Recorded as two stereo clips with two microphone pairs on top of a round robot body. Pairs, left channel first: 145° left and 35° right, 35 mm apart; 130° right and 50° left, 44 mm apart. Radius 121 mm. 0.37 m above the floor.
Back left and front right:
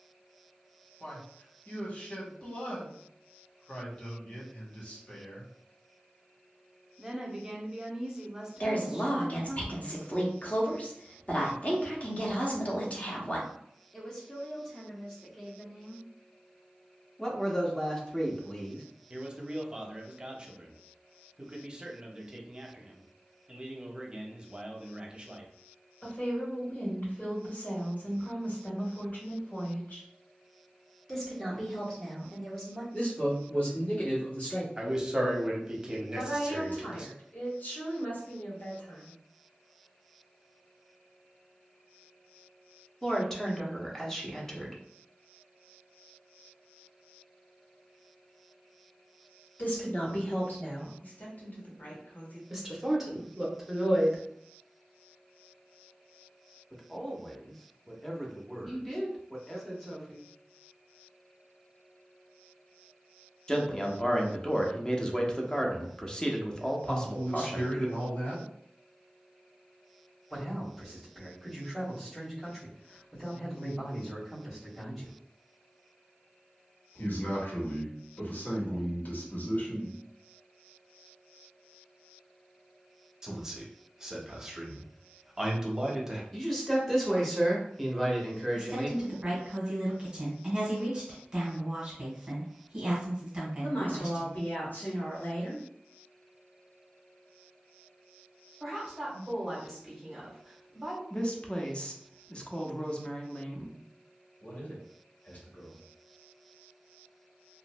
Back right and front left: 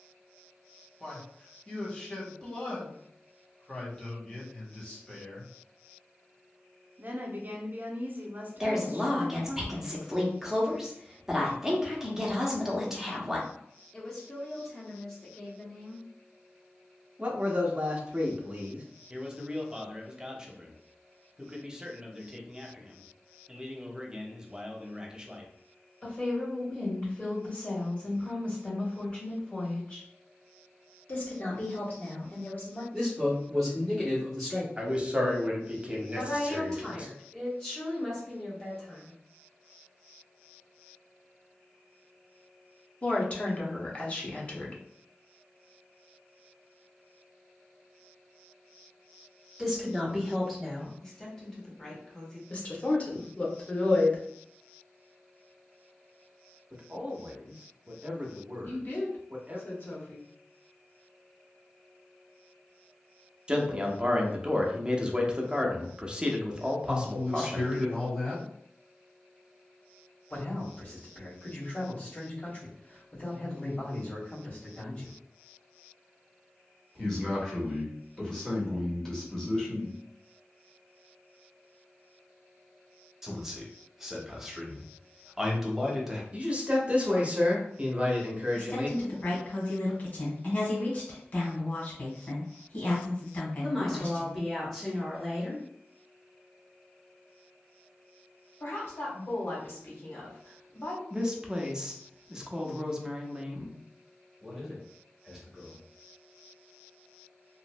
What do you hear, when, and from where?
1.0 s a man speaking: 175° right, 1.5 m
7.0 s a woman speaking: 30° left, 1.1 m
8.6 s a woman speaking: 135° left, 1.1 m
13.9 s a woman speaking: 155° right, 1.2 m
17.2 s a man speaking: 90° left, 0.8 m
19.1 s a man speaking: 20° right, 0.8 m
26.0 s a woman speaking: straight behind, 1.9 m
31.1 s a woman speaking: 130° right, 1.6 m
32.9 s a man speaking: 160° left, 1.3 m
34.8 s a man speaking: straight ahead, 0.9 m
36.1 s a woman speaking: 165° left, 1.8 m
43.0 s a woman speaking: 135° right, 1.1 m
49.6 s a woman speaking: 150° left, 1.7 m
51.0 s a woman speaking: 165° left, 1.5 m
52.5 s a woman speaking: 110° right, 1.2 m
56.7 s a man speaking: 65° left, 0.9 m
58.6 s a woman speaking: 125° right, 1.3 m
63.5 s a man speaking: 100° left, 0.8 m
66.9 s a man speaking: 175° left, 2.0 m
70.3 s a man speaking: 125° right, 1.8 m
77.0 s a man speaking: 165° left, 1.5 m
83.2 s a man speaking: 35° right, 1.0 m
86.3 s a man speaking: 65° left, 1.2 m
88.5 s a woman speaking: 95° right, 1.9 m
93.6 s a woman speaking: 150° left, 1.7 m
98.6 s a woman speaking: 125° right, 1.9 m
101.1 s a woman speaking: 125° left, 0.8 m
104.4 s a man speaking: 140° left, 1.6 m